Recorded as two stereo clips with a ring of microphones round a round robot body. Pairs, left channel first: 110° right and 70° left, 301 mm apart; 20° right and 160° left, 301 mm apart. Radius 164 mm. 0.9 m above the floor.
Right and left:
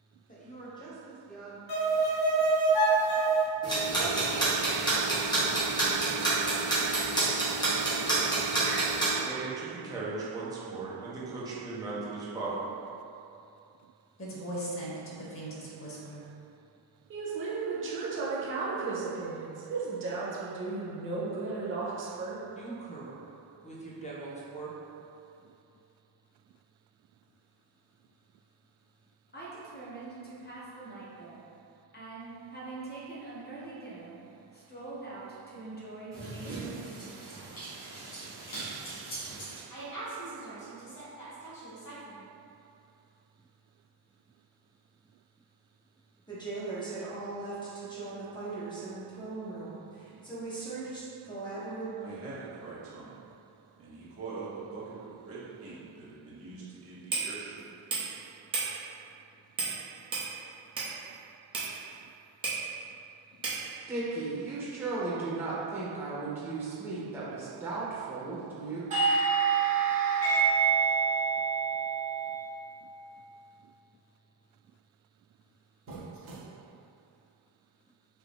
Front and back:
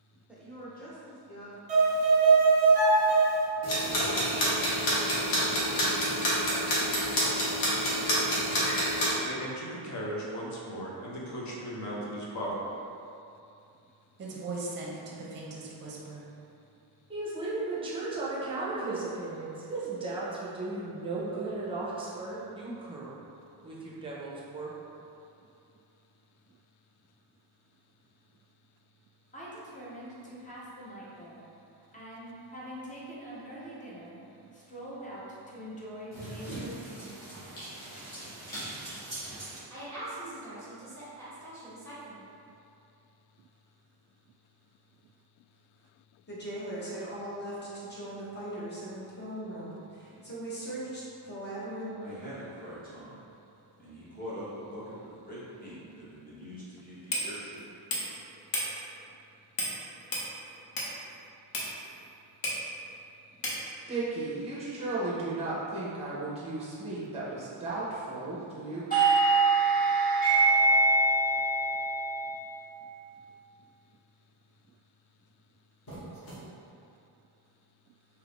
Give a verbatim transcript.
that you are just as young. They entered the carriage once more, and the coachman mounted his bottom. Its voice sank to the faintest whisper. He is leaving the church on account of his opinions. His doubts will do you no good at Oxford. You come with your devil's work. I determined to pass the night there, and, having taken an early dinner, strolled out to enjoy the day. I had asked Missus Darcy to set that statue beside me. The jailers had all left to join the fighters in the throne room, so we searched the labyrinth. I had a card on, and he poured out a bucket of red paint that had been used to give the church. Dickie, you surely do not think I would use meat that was doubtful, do you?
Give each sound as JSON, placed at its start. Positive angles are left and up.
{"t": 0.3, "sound": "a woman speaking", "azimuth_deg": -125, "distance_m": 0.6}
{"t": 1.7, "sound": "a violin", "azimuth_deg": -135, "distance_m": 0.6}
{"t": 3.6, "sound": "ticking", "azimuth_deg": -35, "distance_m": 0.9}
{"t": 9.3, "sound": "a man speaking", "azimuth_deg": -10, "distance_m": 0.7}
{"t": 14.2, "sound": "a woman speaking", "azimuth_deg": -155, "distance_m": 0.6}
{"t": 17.1, "sound": "a woman speaking", "azimuth_deg": 95, "distance_m": 0.9}
{"t": 22.6, "sound": "a woman speaking", "azimuth_deg": -150, "distance_m": 0.5}
{"t": 29.3, "sound": "a woman speaking", "azimuth_deg": -75, "distance_m": 0.7}
{"t": 36.1, "sound": "running footsteps", "azimuth_deg": -25, "distance_m": 1.9}
{"t": 39.7, "sound": "a woman speaking", "azimuth_deg": -105, "distance_m": 1.4}
{"t": 46.3, "sound": "a woman speaking", "azimuth_deg": -45, "distance_m": 0.9}
{"t": 52.0, "sound": "a man speaking", "azimuth_deg": 35, "distance_m": 1.1}
{"t": 57.1, "sound": "hammering", "azimuth_deg": -5, "distance_m": 0.7}
{"t": 63.9, "sound": "a woman speaking", "azimuth_deg": 140, "distance_m": 0.6}
{"t": 68.9, "sound": "a doorbell", "azimuth_deg": 15, "distance_m": 1.4}
{"t": 75.9, "sound": "a squeak", "azimuth_deg": 20, "distance_m": 0.8}